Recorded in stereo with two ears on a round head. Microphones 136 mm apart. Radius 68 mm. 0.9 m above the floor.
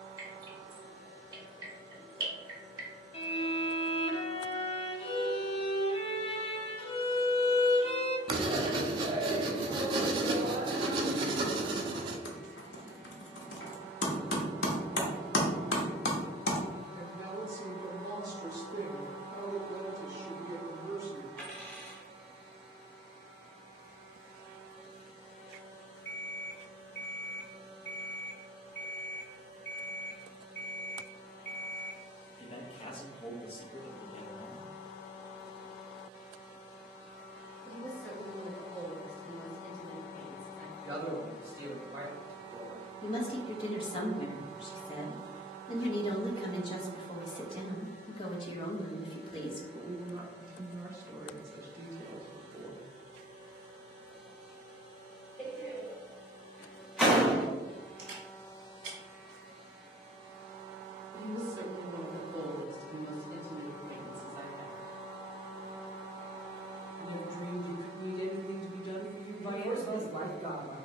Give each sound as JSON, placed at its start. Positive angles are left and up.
{"t": 0.2, "sound": "dripping", "side_deg": -25, "distance_m": 1.4}
{"t": 3.1, "sound": "a violin", "side_deg": 35, "distance_m": 0.5}
{"t": 8.3, "sound": "writing", "side_deg": -30, "distance_m": 0.6}
{"t": 12.2, "sound": "typing on a keyboard", "side_deg": 85, "distance_m": 0.9}
{"t": 16.9, "sound": "a woman speaking", "side_deg": -20, "distance_m": 1.2}
{"t": 21.4, "sound": "a dropped coin", "side_deg": 10, "distance_m": 0.8}
{"t": 26.1, "sound": "an alarm clock", "side_deg": 5, "distance_m": 0.7}
{"t": 32.4, "sound": "a man speaking", "side_deg": 35, "distance_m": 0.7}
{"t": 37.6, "sound": "a woman speaking", "side_deg": 10, "distance_m": 1.3}
{"t": 40.8, "sound": "a man speaking", "side_deg": -20, "distance_m": 1.4}
{"t": 43.0, "sound": "a woman speaking", "side_deg": 30, "distance_m": 0.7}
{"t": 49.7, "sound": "a woman speaking", "side_deg": -15, "distance_m": 0.6}
{"t": 55.4, "sound": "a door slam", "side_deg": 5, "distance_m": 0.9}
{"t": 58.0, "sound": "a camera shutter", "side_deg": -50, "distance_m": 1.4}
{"t": 61.1, "sound": "a woman speaking", "side_deg": -15, "distance_m": 1.1}
{"t": 67.0, "sound": "a woman speaking", "side_deg": 30, "distance_m": 0.9}
{"t": 69.4, "sound": "a man speaking", "side_deg": -40, "distance_m": 1.9}